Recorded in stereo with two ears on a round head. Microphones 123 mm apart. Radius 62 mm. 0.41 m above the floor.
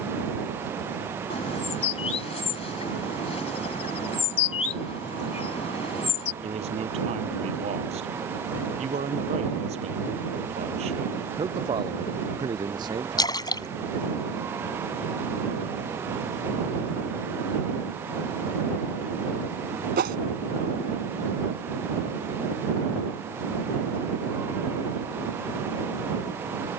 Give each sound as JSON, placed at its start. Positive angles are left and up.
{"t": 1.3, "sound": "a bird", "side_deg": 45}
{"t": 6.4, "sound": "a man speaking", "side_deg": -50}
{"t": 11.4, "sound": "a man speaking", "side_deg": -35}
{"t": 13.2, "sound": "a splash", "side_deg": 30}
{"t": 20.0, "sound": "a whoosh", "side_deg": -75}